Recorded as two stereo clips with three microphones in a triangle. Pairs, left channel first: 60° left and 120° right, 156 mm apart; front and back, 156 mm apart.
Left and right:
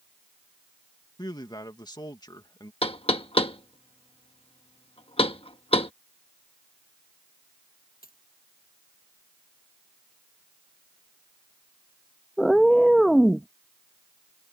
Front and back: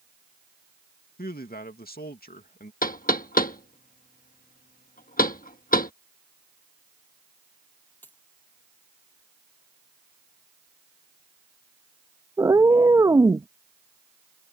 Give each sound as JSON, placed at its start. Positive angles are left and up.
{"t": 1.2, "sound": "a man speaking", "azimuth_deg": -5}
{"t": 2.8, "sound": "knocking", "azimuth_deg": 10}
{"t": 8.0, "sound": "a dropped coin", "azimuth_deg": 80}
{"t": 12.4, "sound": "a cat meowing", "azimuth_deg": 150}